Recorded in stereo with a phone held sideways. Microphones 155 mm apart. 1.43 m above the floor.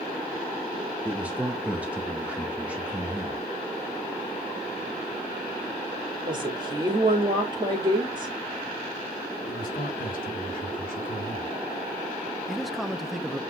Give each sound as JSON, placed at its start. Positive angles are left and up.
{"t": 1.1, "sound": "a man speaking", "side_deg": -10, "distance_m": 2.0}
{"t": 6.2, "sound": "a woman speaking", "side_deg": -30, "distance_m": 3.5}
{"t": 9.5, "sound": "a man speaking", "side_deg": 65, "distance_m": 4.5}
{"t": 12.5, "sound": "a man speaking", "side_deg": 0, "distance_m": 0.6}